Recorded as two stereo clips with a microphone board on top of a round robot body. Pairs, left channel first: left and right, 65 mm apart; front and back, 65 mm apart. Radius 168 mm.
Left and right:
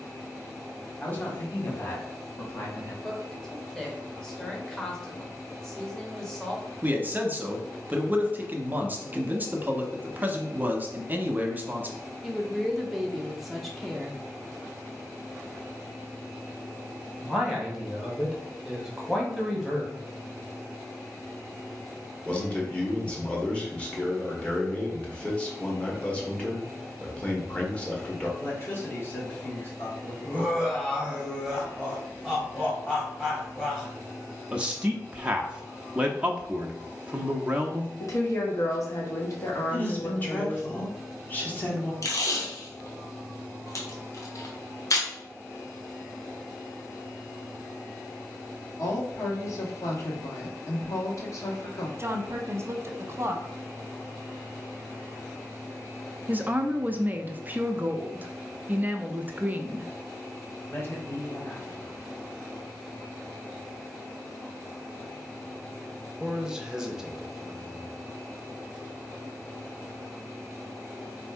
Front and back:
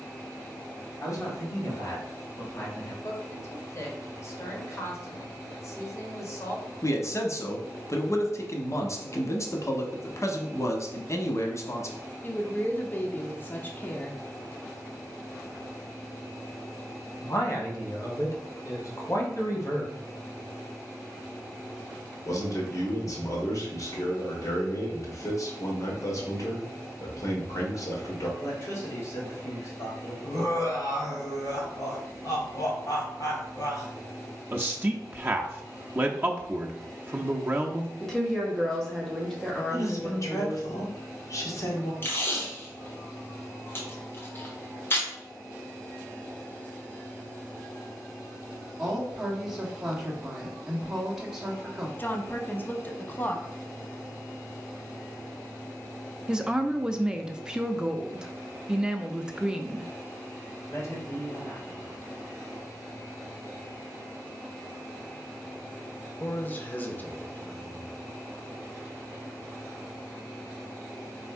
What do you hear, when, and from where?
1.0 s a man speaking: 30° left, 2.5 m; by 2.9 s 50° left, 1.5 m
3.0 s a woman speaking: 10° left, 1.6 m
6.8 s a man speaking: 35° right, 1.0 m
12.2 s a woman speaking: 10° right, 0.8 m
17.2 s a man speaking: straight ahead, 1.9 m
22.2 s a man speaking: 20° left, 1.8 m
28.4 s a man speaking: 35° left, 1.9 m
30.2 s laughter: 10° left, 2.5 m
34.5 s a man speaking: 145° right, 0.7 m
38.0 s a woman speaking: 80° left, 1.6 m
39.7 s a woman speaking: 30° left, 1.8 m
42.0 s tape being pulled: 55° left, 1.1 m
48.8 s a woman speaking: 100° left, 1.5 m
52.0 s a woman speaking: 55° right, 0.9 m
56.3 s a woman speaking: 115° right, 0.7 m
60.7 s a man speaking: 40° left, 1.8 m
66.2 s a man speaking: 20° right, 0.9 m